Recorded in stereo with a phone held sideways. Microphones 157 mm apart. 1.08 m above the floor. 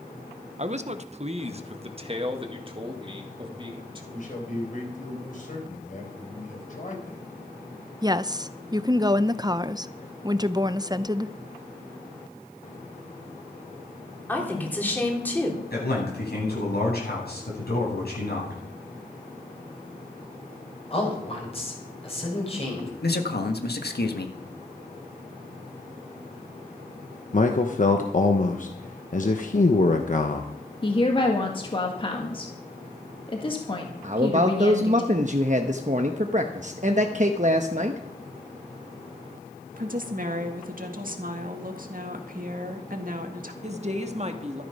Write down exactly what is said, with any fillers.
I was much pleased with the tale that you told me of being too. We shall be a great deal more certain after we have tried them. Yes, you can go in the cars, Winterborn assented. I think it's a shame, too. At length he came to a large house, at the door of which he knocked. All at once, a sudden change. Mister Collins must excuse me. Michael felt almost as if he were a god. He hereby wants twelve pounds. At this point, how Peter about those muffins you had this morning for breakfast, and that cake last night? Princess Mary, with a gentle smile, looked now at Pierre and now at Natalia. His days might be long.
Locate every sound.
0.6 s a man speaking: 45° right (ahead or behind), 0.8 m; by 4.0 s 30° right (ahead or behind), 3 m
4.1 s a man speaking: 50° left (ahead or behind), 4 m
8.0 s a woman speaking: 25° right (ahead or behind), 0.6 m
14.3 s a woman speaking: 10° left (ahead or behind), 3.5 m
15.7 s a man speaking: 75° left (ahead or behind), 10 m
20.9 s a man speaking: 35° left (ahead or behind), 5.5 m
23.0 s a man speaking: 80° left, 1.5 m
27.3 s a man speaking: 50° left (ahead or behind), 1.1 m
30.8 s a woman speaking: 30° left (ahead or behind), 1.7 m
34.0 s a man speaking: 50° right (ahead or behind), 0.9 m
39.8 s a woman speaking: 60° right (ahead or behind), 1.8 m
43.6 s a woman speaking: 45° right (ahead or behind), 1.5 m